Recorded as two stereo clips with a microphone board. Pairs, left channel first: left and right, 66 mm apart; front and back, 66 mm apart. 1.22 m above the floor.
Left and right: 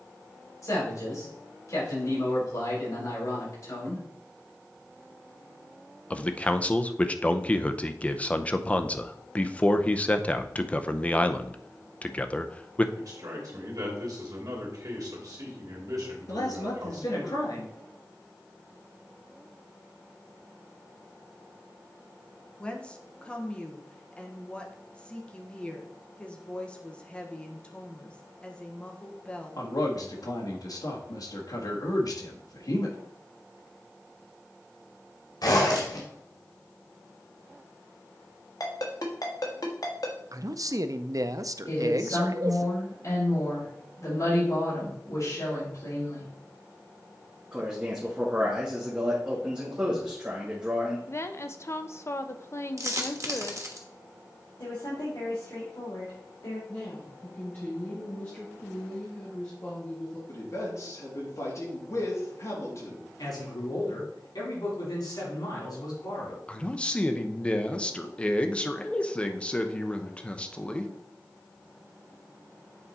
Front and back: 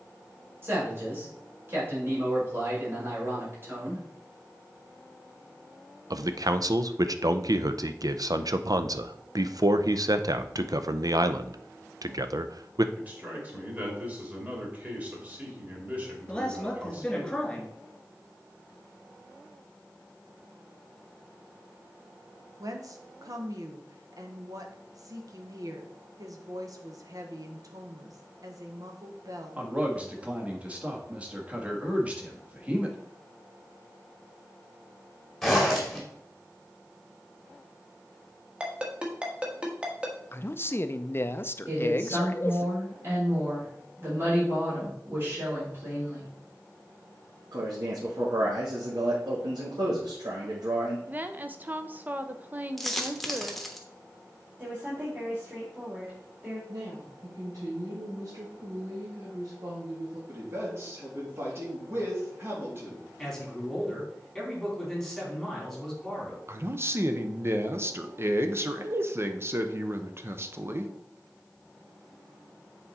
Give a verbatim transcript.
"Savages," Captain Nemo replied in an ironic tone. Of the counsels which Don Quixote gave Sancho Panza before he set out to govern the island, together with... It strikes me that this is another case of seeking admission. The last month has been a crime. Whence come you, and what seek you here? His voice was heavy and toneless, as a muffled bell. On Rugg's declining to stop, Mister Cutter urged him vehemently. I don't see any nest or it eggs. It sunk or more and more. The muddy bottom was showing plainly. Colors dance before her eyes as the gullet opens and closes, trying to draw in. Then, as Tom saw the plane did no good, there was something very straightforward. There. Now, he continued, Mister Cooley had responded with. But events have been fighting with Hamilton. As he grew older, every book within seven miles was borrowed. I don't see any nest or eggs or anything, said he rather testily.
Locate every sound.
0.6 s a man speaking: 125° left, 4.5 m
6.1 s a man speaking: 160° left, 0.5 m
12.9 s a man speaking: 115° right, 2.5 m
16.3 s a man speaking: 80° left, 2.5 m
22.6 s a woman speaking: 165° left, 1.2 m
29.6 s a man speaking: 110° left, 1.5 m
35.4 s a zipper: 90° left, 2 m
38.6 s a ringtone: 105° left, 1.4 m
40.3 s a man speaking: 55° right, 0.5 m
41.6 s a woman speaking: 125° left, 4 m
47.5 s a man speaking: 165° right, 1.6 m
51.1 s a woman speaking: 125° left, 0.6 m
52.8 s a dropped coin: 85° right, 1.1 m
54.6 s a woman speaking: 115° left, 3.5 m
56.7 s a woman speaking: 150° left, 1.8 m
60.3 s a man speaking: 130° left, 2.5 m
63.2 s a man speaking: 90° left, 4 m
66.5 s a man speaking: 155° left, 0.7 m